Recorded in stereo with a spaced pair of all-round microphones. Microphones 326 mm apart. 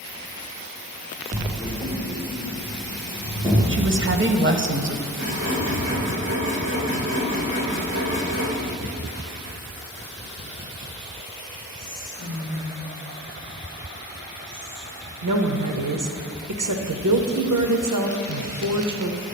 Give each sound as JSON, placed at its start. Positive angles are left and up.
{"t": 1.3, "sound": "writing", "side_deg": -5, "distance_m": 1.4}
{"t": 3.7, "sound": "a woman speaking", "side_deg": -40, "distance_m": 0.6}
{"t": 5.2, "sound": "sawing", "side_deg": -40, "distance_m": 2.5}
{"t": 11.8, "sound": "whispering", "side_deg": 35, "distance_m": 2.5}
{"t": 15.2, "sound": "a woman speaking", "side_deg": -70, "distance_m": 0.6}